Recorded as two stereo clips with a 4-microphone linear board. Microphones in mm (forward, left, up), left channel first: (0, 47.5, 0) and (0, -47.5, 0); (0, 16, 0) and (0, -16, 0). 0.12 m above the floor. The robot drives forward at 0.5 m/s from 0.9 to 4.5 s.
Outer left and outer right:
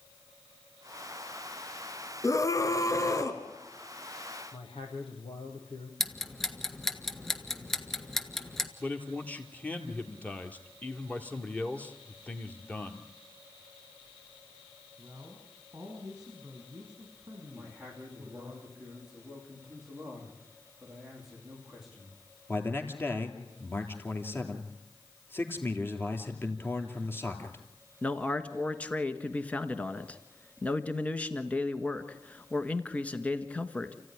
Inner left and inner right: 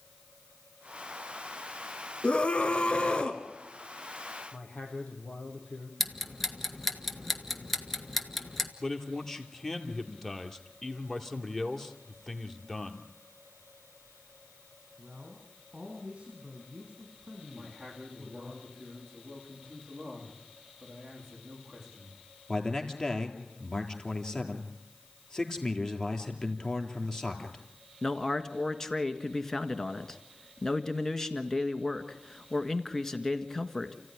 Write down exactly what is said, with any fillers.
My haggard and wild appearance. But if once you can be hypnotized, even by somebody else, the thing is done. Well, all this is but a useless prelude. My haggard and wild appearance awoke intense alarm, but I answered no question. By the next day, March twenty-seventh, six meters of ice had been torn from the socket. No art or trade could be founded on it. No diminution of daily work or increase of daily comfort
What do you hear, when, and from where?
2.2 s a scream: 35° left (ahead or behind), 1.7 m
4.5 s a man speaking: 70° left (ahead or behind), 5 m
6.0 s ticking: 5° left (ahead or behind), 1.4 m
8.8 s a man speaking: 15° left (ahead or behind), 2.5 m
15.0 s a man speaking: 30° right (ahead or behind), 6 m
17.5 s a man speaking: centre (ahead or behind), 8.5 m
22.5 s a man speaking: 20° left (ahead or behind), 2.5 m
28.0 s a man speaking: 15° left (ahead or behind), 1.3 m